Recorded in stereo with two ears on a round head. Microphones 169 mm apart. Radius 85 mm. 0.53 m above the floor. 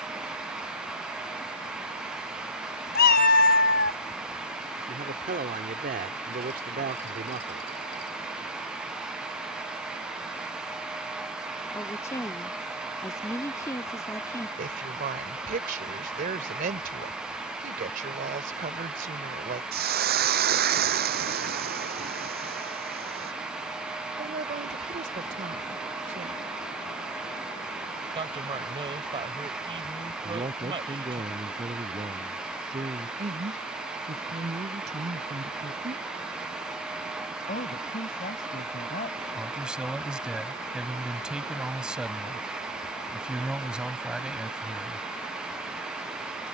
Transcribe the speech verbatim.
You have a pillow on your bed under which the dog can be muffled. Over time, as many kids as I can. If you're buying pictures, there's an end to it. You get your walls covered sooner or later. Oh, you're going to Petersburg tomorrow, Jim. Doctor Martin Miller thought her evening felt much too down instead of a down. Soon. And with Cornelia returning from vacation. Oh, the princess will get up. Aunt Drusilla is dead, having been taken almost suddenly. The funeral is on Friday afternoon.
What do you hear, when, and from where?
3.0 s a cat meowing: 50° left (ahead or behind)
4.9 s a man speaking: 45° right (ahead or behind)
11.7 s a woman speaking: 15° left (ahead or behind)
14.6 s a woman speaking: 45° right (ahead or behind)
19.7 s a hiss: 55° right (ahead or behind)
24.2 s a woman speaking: 45° right (ahead or behind)
28.1 s a man speaking: 30° right (ahead or behind)
30.2 s a man speaking: 25° right (ahead or behind)
33.2 s a woman speaking: 40° right (ahead or behind)
37.5 s a woman speaking: 45° left (ahead or behind)
39.3 s a man speaking: 5° right (ahead or behind)